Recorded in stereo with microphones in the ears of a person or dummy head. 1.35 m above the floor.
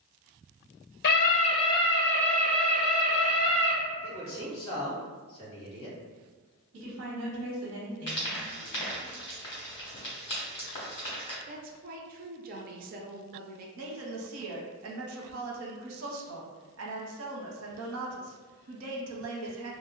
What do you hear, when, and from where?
1.0 s a scream: 55° left (ahead or behind), 0.6 m; by 3.8 s 15° right (ahead or behind), 1.7 m
4.0 s a man speaking: 25° left (ahead or behind), 1.7 m
6.7 s a woman speaking: 75° right (ahead or behind), 1.0 m
8.1 s frying: 20° left (ahead or behind), 1.0 m
11.5 s a woman speaking: 45° right (ahead or behind), 0.5 m
13.8 s a woman speaking: 65° right (ahead or behind), 0.7 m